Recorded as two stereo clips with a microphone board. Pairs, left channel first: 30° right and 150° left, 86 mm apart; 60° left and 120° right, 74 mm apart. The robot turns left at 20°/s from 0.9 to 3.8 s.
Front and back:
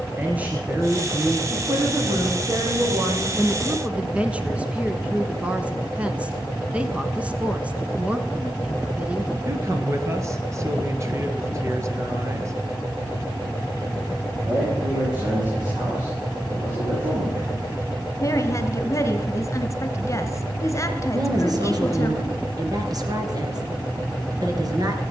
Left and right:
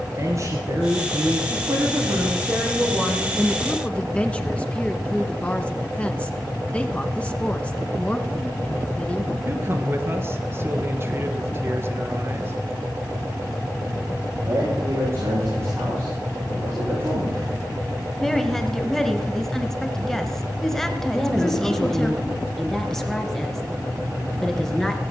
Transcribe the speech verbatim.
And she barely knew the foot of the room very well. When the group of adventurers peered through the bars of the fence, they thought this forest looked more bleak and forbidding. "Do come with us," Sylvie entreated with tears in her eyes. Then we returned to his house. It was a good moment. Mary had to get ready for these unexpected guests, whose appetites proved equal to... and that describes Edison. But it does not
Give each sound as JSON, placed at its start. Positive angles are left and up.
{"t": 0.2, "sound": "a man speaking", "azimuth_deg": -145, "distance_m": 1.8}
{"t": 1.5, "sound": "a woman speaking", "azimuth_deg": -150, "distance_m": 3.5}
{"t": 3.4, "sound": "a woman speaking", "azimuth_deg": 110, "distance_m": 1.1}
{"t": 9.4, "sound": "a man speaking", "azimuth_deg": -165, "distance_m": 1.7}
{"t": 14.4, "sound": "a man speaking", "azimuth_deg": -170, "distance_m": 9.5}
{"t": 18.2, "sound": "a woman speaking", "azimuth_deg": -20, "distance_m": 1.4}
{"t": 21.1, "sound": "a woman speaking", "azimuth_deg": 140, "distance_m": 2.0}